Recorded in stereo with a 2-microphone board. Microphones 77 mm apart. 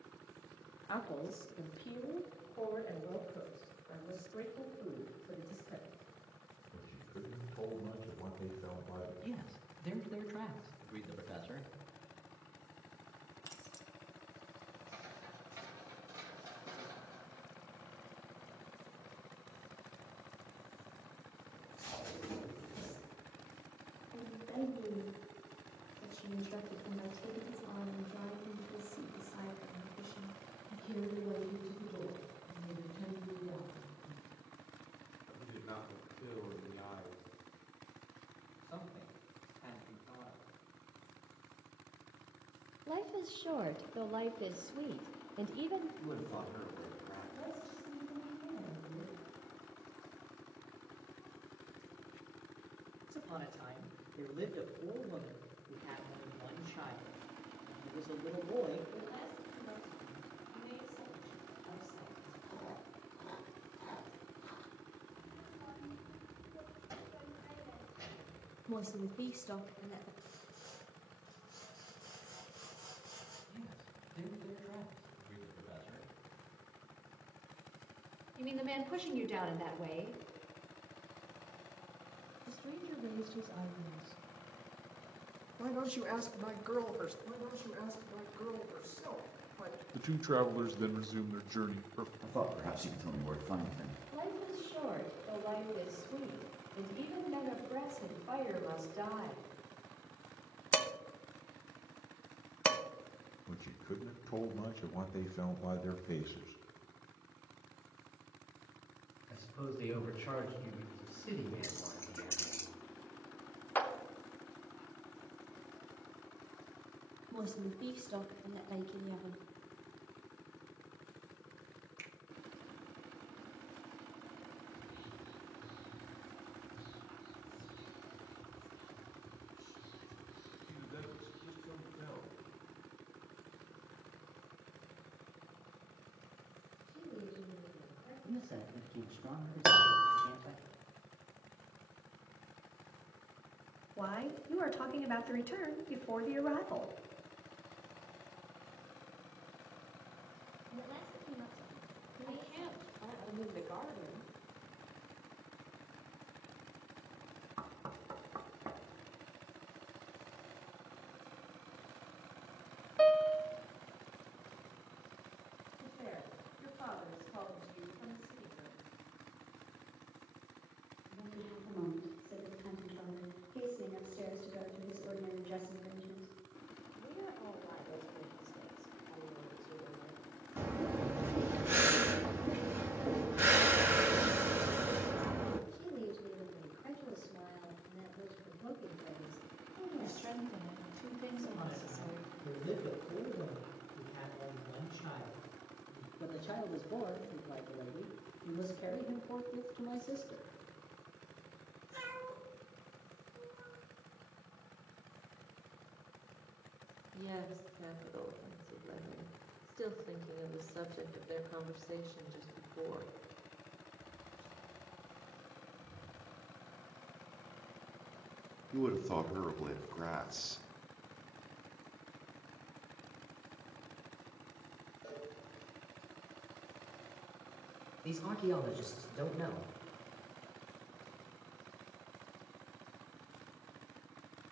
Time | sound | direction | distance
0.9 | a woman speaking | 75° left (ahead or behind) | 1.0 m
6.7 | a man speaking | 60° left (ahead or behind) | 2 m
9.2 | a man speaking | 5° right (ahead or behind) | 1.6 m
13.5 | keys jangling | 45° left (ahead or behind) | 0.8 m
14.9 | footsteps | 40° right (ahead or behind) | 2 m
21.5 | tape being pulled | 30° left (ahead or behind) | 4 m
24.1 | a woman speaking | 45° left (ahead or behind) | 4 m
30.7 | a woman speaking | 10° left (ahead or behind) | 5 m
35.3 | a man speaking | 55° left (ahead or behind) | 1.8 m
38.6 | a man speaking | 25° left (ahead or behind) | 1.8 m
42.9 | a woman speaking | 70° right (ahead or behind) | 0.6 m
46.0 | a man speaking | 85° left | 1.9 m
47.3 | a woman speaking | 30° left (ahead or behind) | 5.5 m
53.1 | a man speaking | 60° right (ahead or behind) | 1.2 m
58.9 | a woman speaking | 70° left (ahead or behind) | 5 m
62.5 | chewing | 25° left (ahead or behind) | 1.5 m
65.1 | a child speaking | 45° right (ahead or behind) | 5 m
68.7 | a woman speaking | 35° left (ahead or behind) | 1.1 m
70.2 | sawing | 60° left (ahead or behind) | 5 m
73.5 | a man speaking | 5° right (ahead or behind) | 5 m
78.4 | a woman speaking | 15° right (ahead or behind) | 1.6 m
82.5 | a woman speaking | 80° right | 1.0 m
85.6 | a woman speaking | 15° right (ahead or behind) | 1.0 m
87.2 | a woman speaking | 30° right (ahead or behind) | 2.5 m
89.9 | a man speaking | 55° right (ahead or behind) | 0.5 m
92.2 | a man speaking | 25° right (ahead or behind) | 1.1 m
94.1 | a woman speaking | 50° right (ahead or behind) | 3.5 m
100.7 | dishes clattering | 20° left (ahead or behind) | 0.7 m
103.5 | a man speaking | 50° left (ahead or behind) | 0.7 m
109.3 | a man speaking | 30° left (ahead or behind) | 3 m
111.6 | keys jangling | 30° left (ahead or behind) | 0.6 m
113.8 | a clap | 25° left (ahead or behind) | 0.9 m
117.3 | a woman speaking | 85° right | 1.5 m
122.0 | a finger snap | 40° right (ahead or behind) | 1.0 m
124.7 | whispering | 50° left (ahead or behind) | 4.5 m
130.7 | a man speaking | 50° left (ahead or behind) | 1.2 m
136.8 | a woman speaking | 55° left (ahead or behind) | 5 m
138.2 | a man speaking | 80° right | 1.0 m
139.7 | a chime | 10° right (ahead or behind) | 1.2 m
144.0 | a woman speaking | 30° left (ahead or behind) | 1.2 m
150.7 | a woman speaking | 55° right (ahead or behind) | 1.6 m
152.3 | a woman speaking | 5° right (ahead or behind) | 2.5 m
157.6 | knocking | 50° right (ahead or behind) | 0.7 m
163.0 | a piano | 10° left (ahead or behind) | 0.7 m
165.8 | a woman speaking | 20° left (ahead or behind) | 4.5 m
171.1 | a woman speaking | 25° right (ahead or behind) | 3.5 m
177.0 | a woman speaking | 70° left (ahead or behind) | 2.5 m
180.6 | breathing | 30° right (ahead or behind) | 0.8 m
185.7 | a woman speaking | 30° left (ahead or behind) | 5 m
190.0 | a woman speaking | 35° right (ahead or behind) | 1.5 m
191.4 | a man speaking | 90° left | 4 m
196.2 | a man speaking | 65° left (ahead or behind) | 0.9 m
201.9 | a cat meowing | 40° right (ahead or behind) | 2.5 m
207.1 | a woman speaking | 50° right (ahead or behind) | 1.2 m
214.0 | footsteps | 30° right (ahead or behind) | 4.5 m
218.7 | a man speaking | centre (ahead or behind) | 0.9 m
225.0 | a cowbell | 75° left (ahead or behind) | 5 m
228.0 | a man speaking | 5° left (ahead or behind) | 1.9 m